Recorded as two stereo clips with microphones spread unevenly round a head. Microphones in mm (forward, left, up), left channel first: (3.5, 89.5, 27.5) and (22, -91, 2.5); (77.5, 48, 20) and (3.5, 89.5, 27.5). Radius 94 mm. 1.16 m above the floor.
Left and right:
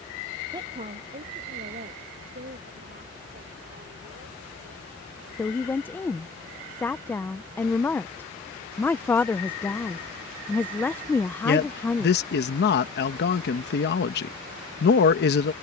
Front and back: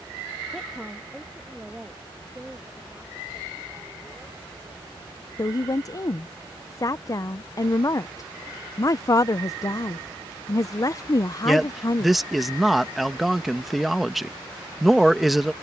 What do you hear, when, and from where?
0.5 s a woman speaking: 105° right; by 5.0 s 125° right
5.4 s a woman speaking: 10° left
11.4 s a man speaking: 60° left